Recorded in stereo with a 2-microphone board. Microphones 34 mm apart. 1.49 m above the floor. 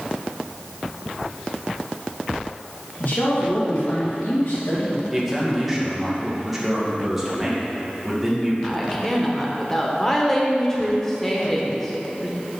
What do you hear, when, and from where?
3.0 s a man speaking: 70° left (ahead or behind), 2 m
5.1 s a man speaking: 5° right (ahead or behind), 1.7 m
8.6 s a woman speaking: 15° left (ahead or behind), 1.2 m